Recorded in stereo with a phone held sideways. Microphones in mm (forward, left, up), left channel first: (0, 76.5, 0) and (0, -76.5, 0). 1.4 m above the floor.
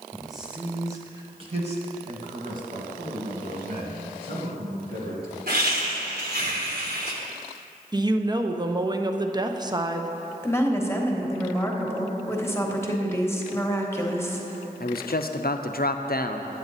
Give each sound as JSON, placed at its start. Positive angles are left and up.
{"t": 0.1, "sound": "a man speaking", "side_deg": 5, "distance_m": 1.4}
{"t": 5.5, "sound": "laughter", "side_deg": -75, "distance_m": 1.8}
{"t": 7.9, "sound": "a woman speaking", "side_deg": -25, "distance_m": 0.6}
{"t": 10.4, "sound": "a woman speaking", "side_deg": 15, "distance_m": 1.1}
{"t": 14.8, "sound": "a man speaking", "side_deg": 70, "distance_m": 0.5}